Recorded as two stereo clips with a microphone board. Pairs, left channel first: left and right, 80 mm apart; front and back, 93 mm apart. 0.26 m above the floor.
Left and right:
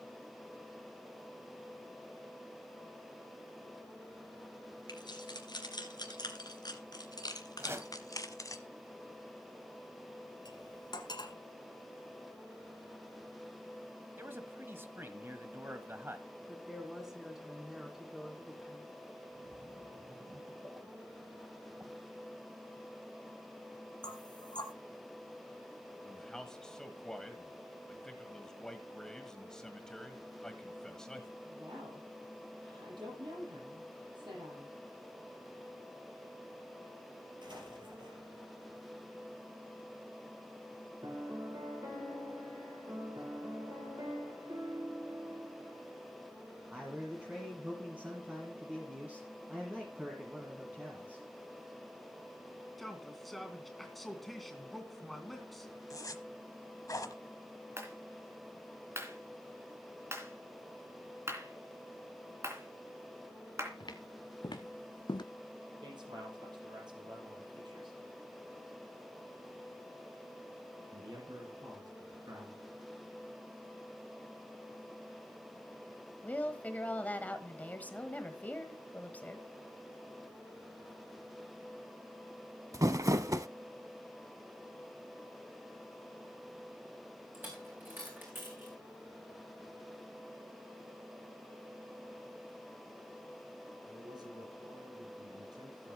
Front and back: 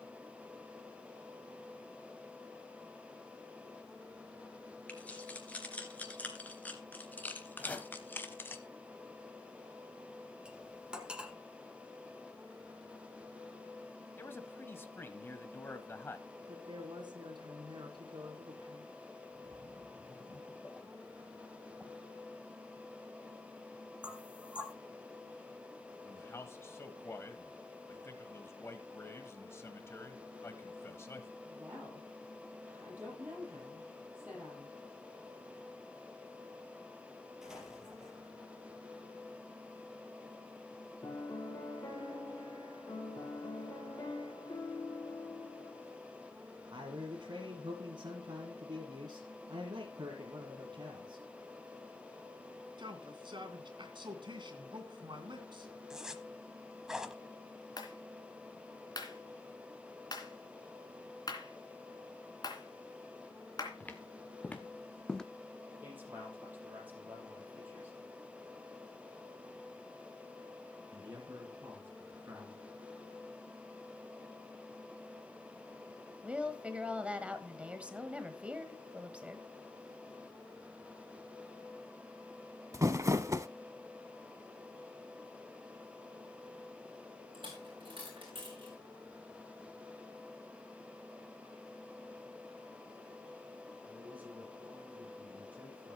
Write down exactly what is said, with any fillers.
There was a pretty spring near the door of the hut. But there was no time now to go over the pipe. The house is so quiet. I think of those white graves in the cemetery. I confess, I... Well, I don't know them, said I. I learned the trade, hoping sometime to be of use. I am night clerk at one of the hotels. Doubt of savage exultation broke from my lips. Kate smiled much the rest of the level of features. And the Emperor paused with a frown. We'll figure all that out in a day or so, never fear, Will observed.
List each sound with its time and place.
4.9 s keys jangling: 75° left, 3 m; by 8.6 s 60° left, 1.2 m
7.6 s a whoosh: 65° right, 1.2 m
10.4 s cutlery clinking: 100° left, 1.3 m
14.2 s a man speaking: 50° right, 1.2 m
16.5 s a woman speaking: 175° right, 2.5 m
19.3 s a splash: 75° right, 1.3 m
24.0 s knocking: 105° left, 1.8 m
26.1 s a man speaking: 15° left, 1.4 m
31.4 s a woman speaking: 110° right, 10 m
37.4 s an explosion: 95° right, 4 m
41.0 s a piano: 50° right, 4.5 m
46.7 s a man speaking: 160° right, 1.9 m
52.8 s a man speaking: straight behind, 2.5 m
55.9 s a zipper: 100° left, 1.0 m
57.8 s a clap: 40° right, 3 m
63.8 s footsteps: 70° left, 1.6 m; by 65.2 s 85° left, 0.5 m
65.8 s a man speaking: 110° right, 7 m
70.9 s a man speaking: 120° right, 2.5 m
76.2 s a woman speaking: 125° left, 1.4 m
82.7 s crumpling: 130° right, 0.6 m
87.3 s a dropped coin: 155° right, 3.5 m
93.9 s a man speaking: 110° right, 5.5 m